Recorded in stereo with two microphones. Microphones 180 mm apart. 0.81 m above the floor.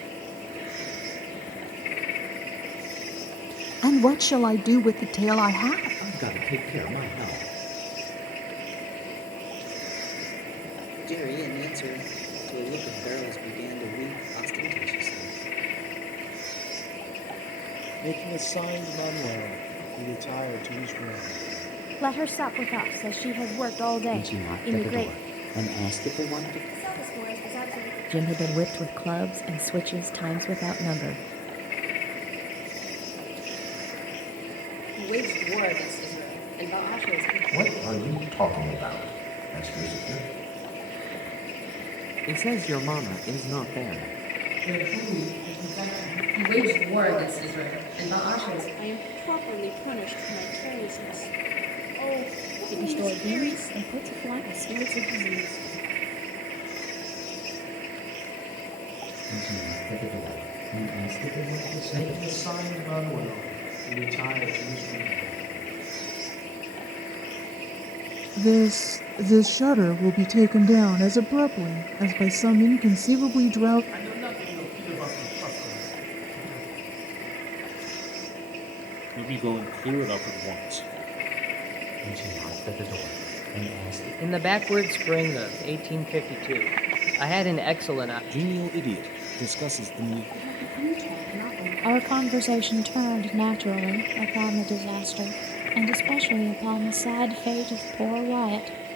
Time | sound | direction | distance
3.8 | a woman speaking | 20° left (ahead or behind) | 0.8 m
6.0 | a man speaking | 60° right (ahead or behind) | 2.5 m
11.1 | a man speaking | 60° left (ahead or behind) | 2.5 m
18.0 | a man speaking | 40° left (ahead or behind) | 1.3 m
22.0 | a woman speaking | 10° left (ahead or behind) | 0.8 m
24.1 | a man speaking | 25° left (ahead or behind) | 1.8 m
26.7 | a woman speaking | 25° left (ahead or behind) | 4 m
28.1 | a woman speaking | 10° right (ahead or behind) | 0.6 m
35.0 | a woman speaking | 45° left (ahead or behind) | 2.5 m
37.5 | a man speaking | 10° left (ahead or behind) | 6 m
42.3 | a man speaking | 10° left (ahead or behind) | 1.1 m
44.6 | a woman speaking | 30° right (ahead or behind) | 6.5 m
46.4 | a woman speaking | 80° right | 5 m
48.8 | a woman speaking | 50° left (ahead or behind) | 2 m
52.7 | a woman speaking | 35° right (ahead or behind) | 1.6 m
59.3 | a man speaking | 75° right (ahead or behind) | 7.5 m
61.9 | a man speaking | 5° left (ahead or behind) | 7.5 m
68.4 | a woman speaking | 20° right (ahead or behind) | 0.6 m
73.9 | a man speaking | 10° right (ahead or behind) | 5.5 m
79.2 | a man speaking | 40° right (ahead or behind) | 1.3 m
82.0 | a man speaking | 5° right (ahead or behind) | 4 m
84.2 | a man speaking | 5° right (ahead or behind) | 1.1 m
88.3 | a man speaking | 40° right (ahead or behind) | 0.5 m
90.3 | a woman speaking | 60° right (ahead or behind) | 2.5 m
91.8 | a woman speaking | 30° right (ahead or behind) | 0.8 m